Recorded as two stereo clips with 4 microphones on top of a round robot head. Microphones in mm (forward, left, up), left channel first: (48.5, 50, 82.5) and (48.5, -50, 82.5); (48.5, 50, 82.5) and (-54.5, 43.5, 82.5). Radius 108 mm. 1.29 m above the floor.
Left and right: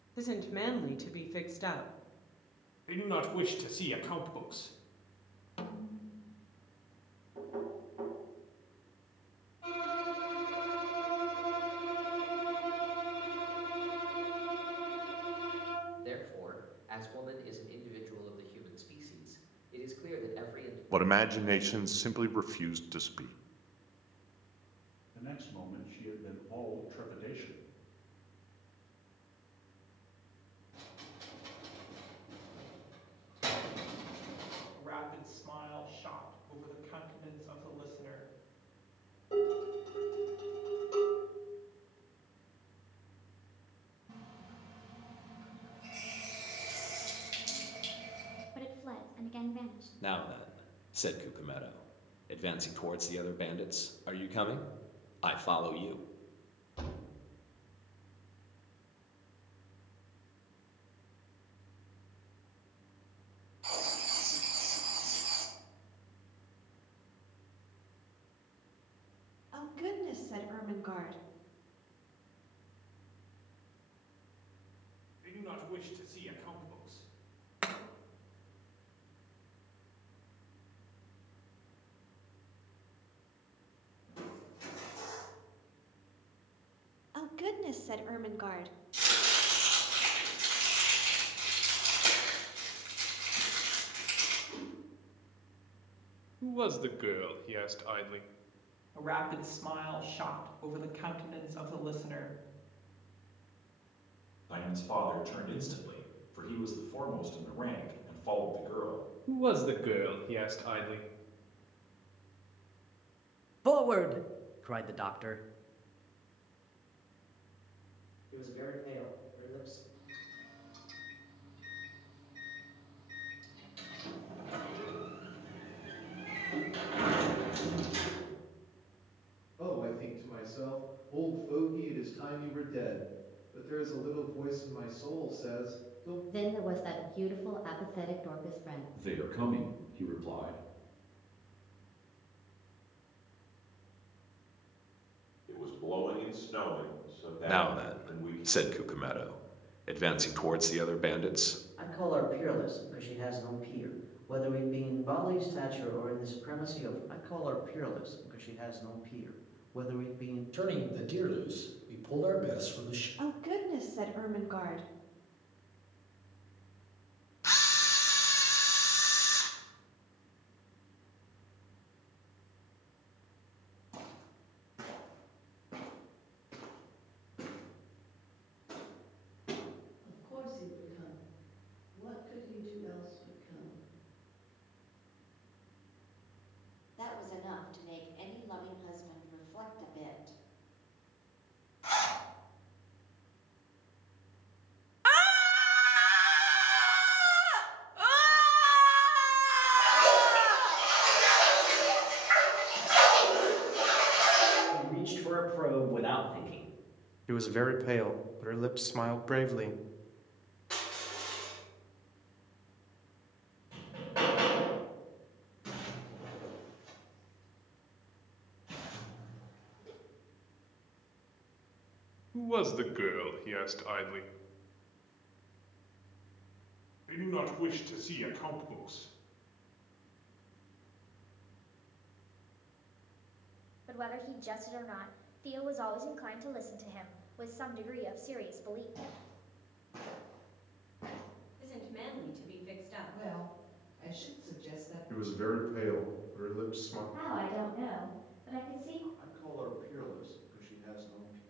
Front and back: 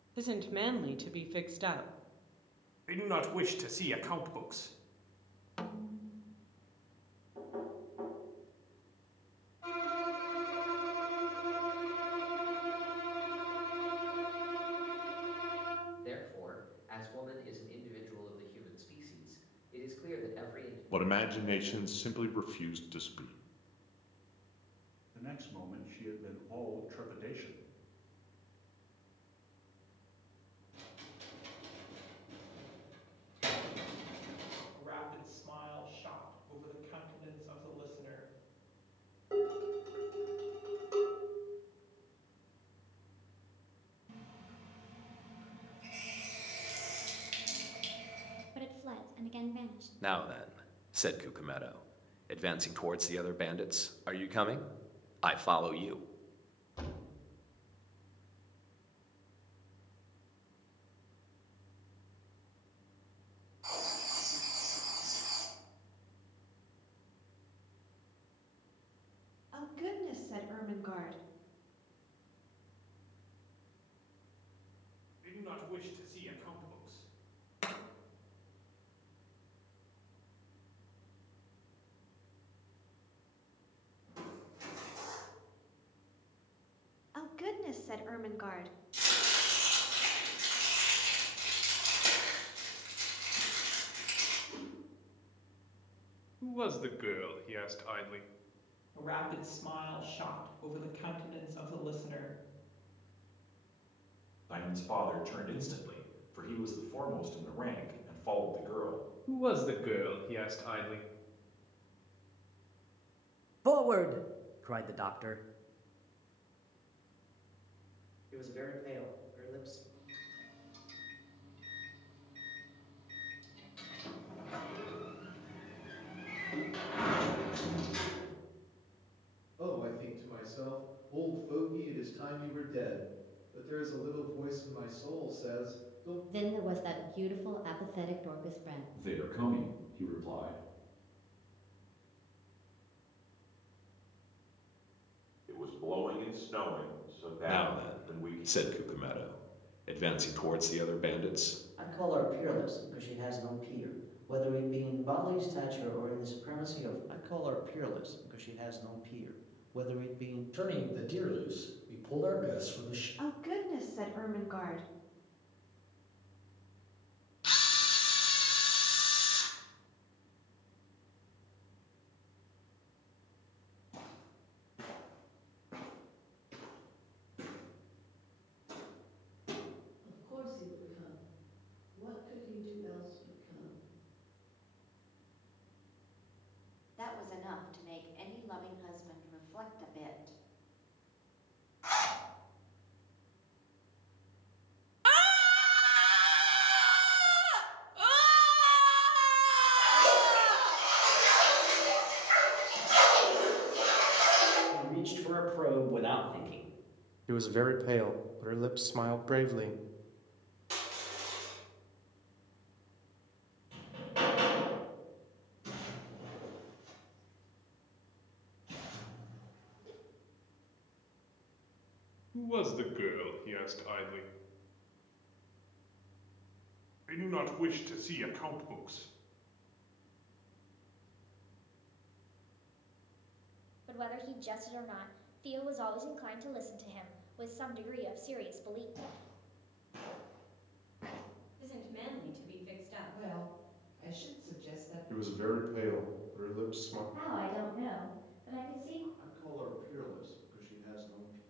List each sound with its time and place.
0.2 s a woman speaking: 145° left, 0.7 m
2.9 s a man speaking: 120° left, 1.0 m
5.6 s a snare drum: 90° left, 0.7 m
7.3 s knocking: 130° right, 2 m
9.6 s a violin: 60° left, 4 m
16.0 s a man speaking: 70° right, 2.5 m
20.9 s a man speaking: 35° right, 0.5 m
25.1 s a man speaking: 120° left, 2.5 m
30.7 s a rattle: 155° right, 1.5 m
34.7 s a woman speaking: 150° right, 5 m
39.3 s dishes clattering: 125° left, 4.5 m
44.1 s a running tap: 155° right, 1.0 m
48.5 s a woman speaking: 170° left, 0.6 m
50.0 s a man speaking: 100° left, 0.6 m
56.8 s a thud: 60° left, 3 m
63.6 s writing: 115° right, 1.1 m
69.5 s a woman speaking: 135° right, 1.6 m
75.2 s a man speaking: 145° right, 2.5 m
77.6 s chopping: 15° right, 1.2 m
84.1 s crushing: 135° left, 4 m
87.1 s a woman speaking: 80° right, 0.8 m
88.9 s chopping: 135° right, 3.5 m
94.5 s a whoosh: 135° right, 3 m
96.4 s a man speaking: 75° right, 0.7 m
99.0 s a woman speaking: 25° right, 2.5 m
104.5 s a man speaking: 70° left, 3 m
109.3 s a man speaking: 80° right, 0.7 m
113.7 s a man speaking: 170° right, 0.5 m
118.3 s a man speaking: 95° left, 3.5 m
119.9 s a microwave: 145° right, 1.4 m
123.8 s a sliding door: 80° right, 1.6 m
129.6 s a man speaking: 175° left, 5 m
136.3 s a woman speaking: 170° left, 0.9 m
138.9 s a man speaking: 125° right, 3 m
145.5 s a man speaking: 120° left, 4.5 m
147.5 s a man speaking: 5° left, 0.9 m
151.8 s a man speaking: 165° left, 4.5 m
157.1 s a man speaking: 165° left, 1.1 m
160.5 s a man speaking: 105° right, 2.5 m
163.2 s a woman speaking: 75° right, 0.9 m
167.4 s a camera shutter: 30° left, 0.5 m
173.9 s footsteps: 35° right, 2.5 m; by 179.7 s 170° left, 4.5 m
180.0 s a woman speaking: 160° left, 4 m
187.0 s a woman speaking: 80° left, 4 m
191.8 s a zipper: 70° left, 2.5 m
195.1 s a scream: 155° right, 0.7 m
199.8 s a splash: 170° right, 4 m
204.7 s a man speaking: 160° left, 2.5 m
207.3 s a man speaking: 170° left, 0.7 m
210.7 s crushing: 170° left, 3 m
213.7 s hammering: 155° right, 5 m
215.6 s a splash: 175° right, 5 m
222.3 s a man speaking: 5° left, 1.0 m
227.1 s a man speaking: 115° left, 1.7 m
233.9 s a woman speaking: 155° right, 0.9 m
238.9 s footsteps: 155° right, 3 m; by 241.3 s 85° left, 1.3 m
241.6 s a woman speaking: 170° right, 4.5 m
243.1 s a woman speaking: 160° right, 5 m
245.1 s a man speaking: 160° left, 2 m
247.1 s a woman speaking: 170° right, 3 m
249.2 s a man speaking: 155° right, 4 m